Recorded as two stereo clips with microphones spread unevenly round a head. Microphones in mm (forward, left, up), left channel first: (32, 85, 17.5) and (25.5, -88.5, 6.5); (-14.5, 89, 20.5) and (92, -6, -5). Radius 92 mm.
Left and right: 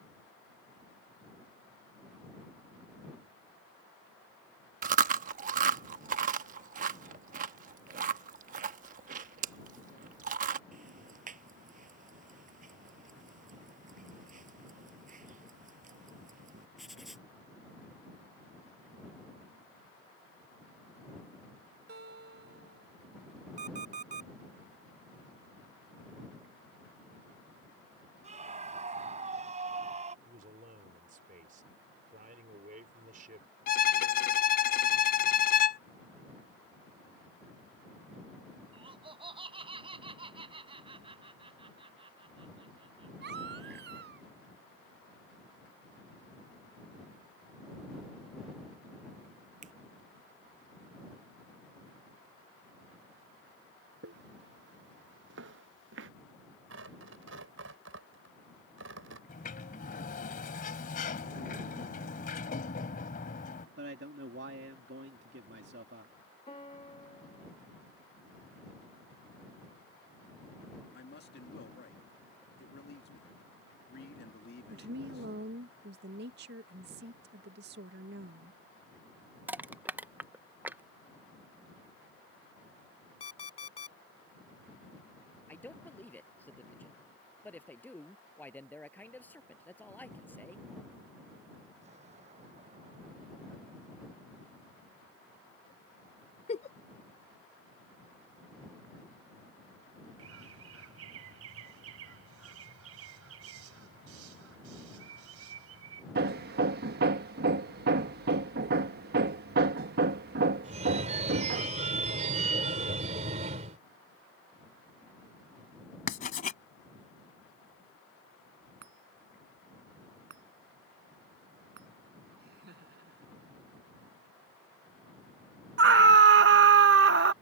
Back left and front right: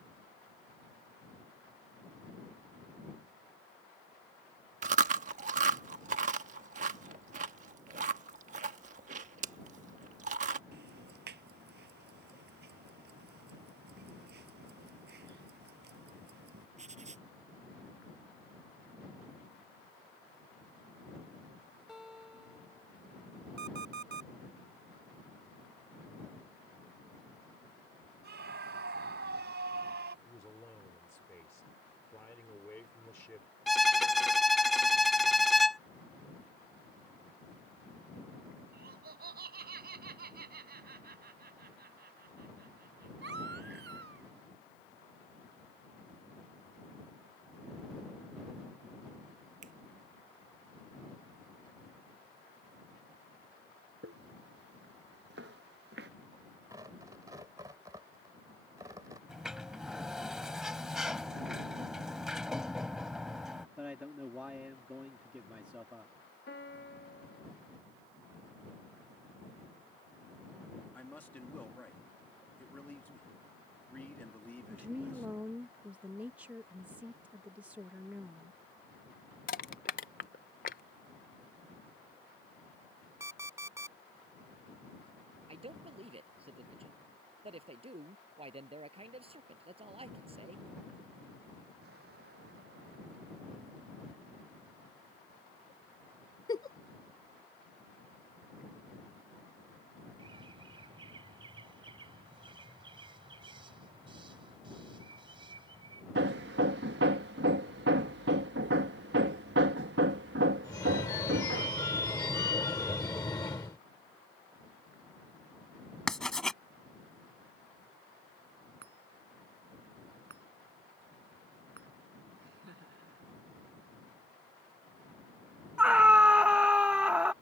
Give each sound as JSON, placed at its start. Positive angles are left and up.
{"t": 4.8, "sound": "chewing", "azimuth_deg": -70}
{"t": 10.7, "sound": "ticking", "azimuth_deg": -45}
{"t": 16.8, "sound": "writing", "azimuth_deg": -5}
{"t": 21.9, "sound": "a guitar", "azimuth_deg": -130}
{"t": 23.6, "sound": "an alarm clock", "azimuth_deg": -45}
{"t": 28.2, "sound": "a scream", "azimuth_deg": -40}
{"t": 30.2, "sound": "a man speaking", "azimuth_deg": -145}
{"t": 33.7, "sound": "a violin", "azimuth_deg": 50}
{"t": 38.7, "sound": "laughter", "azimuth_deg": -30}
{"t": 43.2, "sound": "a baby crying", "azimuth_deg": -65}
{"t": 49.6, "sound": "a finger snap", "azimuth_deg": -55}
{"t": 54.0, "sound": "footsteps", "azimuth_deg": -65}
{"t": 56.7, "sound": "tearing paper", "azimuth_deg": -115}
{"t": 59.3, "sound": "a sliding door", "azimuth_deg": 50}
{"t": 63.8, "sound": "a man speaking", "azimuth_deg": -130}
{"t": 66.5, "sound": "a piano", "azimuth_deg": 150}
{"t": 70.9, "sound": "a man speaking", "azimuth_deg": 60}
{"t": 74.7, "sound": "a woman speaking", "azimuth_deg": -120}
{"t": 79.5, "sound": "crushing", "azimuth_deg": -175}
{"t": 83.2, "sound": "an alarm clock", "azimuth_deg": 30}
{"t": 85.5, "sound": "a man speaking", "azimuth_deg": 10}
{"t": 91.8, "sound": "an explosion", "azimuth_deg": -40}
{"t": 96.5, "sound": "a giggle", "azimuth_deg": 80}
{"t": 100.2, "sound": "a bird", "azimuth_deg": -110}
{"t": 106.2, "sound": "hammering", "azimuth_deg": -60}
{"t": 110.6, "sound": "a phone ringing", "azimuth_deg": -150}
{"t": 116.1, "sound": "writing", "azimuth_deg": 60}
{"t": 118.8, "sound": "a chime", "azimuth_deg": -70}
{"t": 122.4, "sound": "laughter", "azimuth_deg": -65}
{"t": 125.8, "sound": "a scream", "azimuth_deg": -125}